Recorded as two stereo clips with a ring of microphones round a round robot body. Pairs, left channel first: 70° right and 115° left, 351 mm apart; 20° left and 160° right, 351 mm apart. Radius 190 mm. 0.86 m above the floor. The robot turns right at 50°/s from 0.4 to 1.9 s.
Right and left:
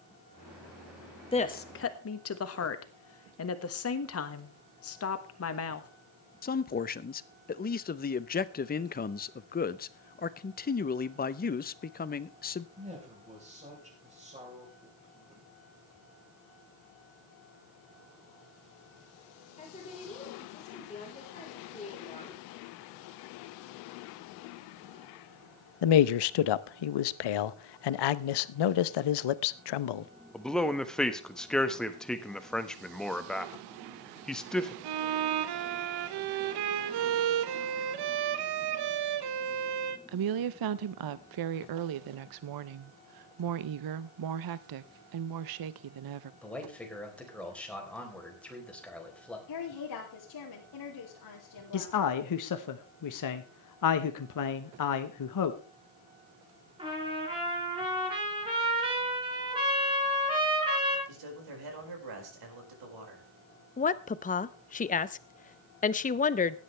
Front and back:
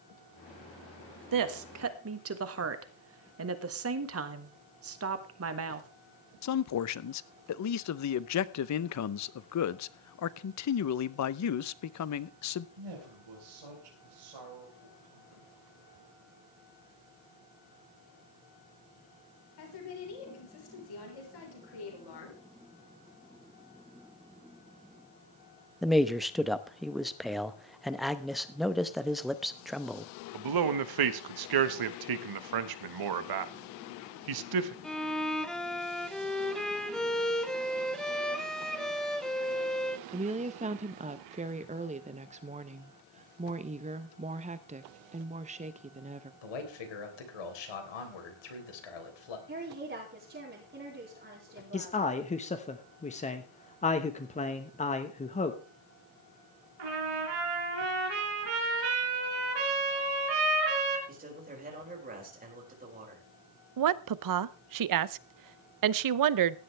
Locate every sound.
1.3 s a woman speaking: 140° right, 1.5 m; by 5.9 s 110° right, 1.5 m
6.4 s a man speaking: 5° right, 0.7 m
12.8 s a woman speaking: 175° right, 4 m
19.6 s a woman speaking: 5° left, 4 m
25.8 s a man speaking: 70° right, 0.7 m
30.3 s a man speaking: 155° right, 1.3 m
34.8 s a violin: 110° left, 1.0 m
40.1 s a woman speaking: 135° left, 0.6 m
46.4 s a man speaking: 20° left, 3.5 m
49.5 s a woman speaking: 95° right, 2.5 m
51.7 s a man speaking: 45° right, 1.1 m
56.8 s a trumpet: 170° right, 4.5 m
61.1 s a man speaking: 135° left, 5 m
63.8 s a woman speaking: 135° right, 0.7 m